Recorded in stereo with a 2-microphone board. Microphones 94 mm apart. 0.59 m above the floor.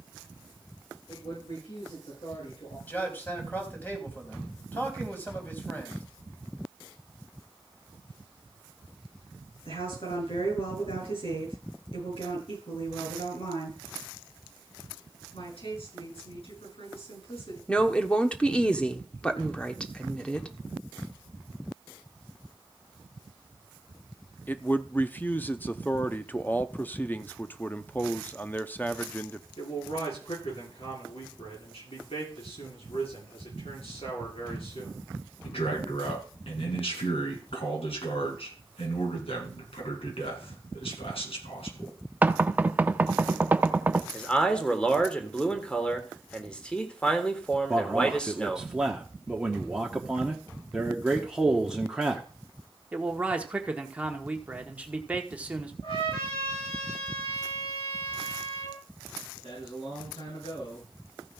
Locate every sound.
1.1 s a man speaking: 75° left (ahead or behind), 6.5 m
2.9 s a man speaking: 20° left (ahead or behind), 3 m
9.7 s a woman speaking: 80° left, 8 m
15.3 s a woman speaking: 75° left (ahead or behind), 8 m
17.7 s a woman speaking: 10° left (ahead or behind), 1.2 m
24.5 s a man speaking: 20° left (ahead or behind), 0.6 m
29.6 s a man speaking: 85° left, 8 m
35.4 s a man speaking: 80° left, 5.5 m
42.2 s knocking: 20° right (ahead or behind), 0.6 m
44.1 s a man speaking: 10° left (ahead or behind), 1.8 m
47.7 s a man speaking: 5° right (ahead or behind), 1.1 m
52.9 s a man speaking: 15° right (ahead or behind), 1.4 m
55.8 s a trumpet: 80° left, 9 m
59.4 s a man speaking: 85° left, 8 m